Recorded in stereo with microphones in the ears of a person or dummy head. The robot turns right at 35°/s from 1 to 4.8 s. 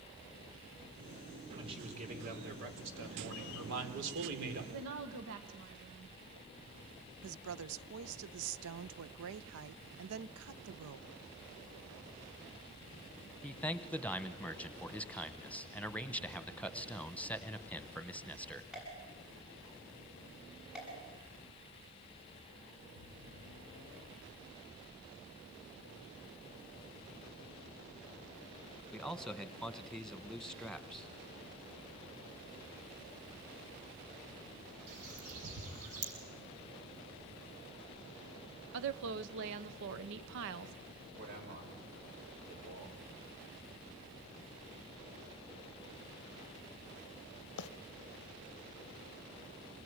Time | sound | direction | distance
1.6 | a man speaking | 155° right | 4 m
4.7 | a woman speaking | 75° right (ahead or behind) | 1.5 m
7.2 | a woman speaking | 75° right (ahead or behind) | 0.9 m
13.4 | a man speaking | 5° left (ahead or behind) | 1.2 m
18.7 | a pop | 5° right (ahead or behind) | 8 m
22.8 | an explosion | 75° right (ahead or behind) | 4 m
28.9 | a man speaking | 5° left (ahead or behind) | 1.3 m
34.9 | a bird | 45° right (ahead or behind) | 5.5 m
38.7 | a woman speaking | 65° right (ahead or behind) | 0.9 m
41.1 | a man speaking | 50° right (ahead or behind) | 7.5 m
47.6 | a bird | 65° left (ahead or behind) | 0.8 m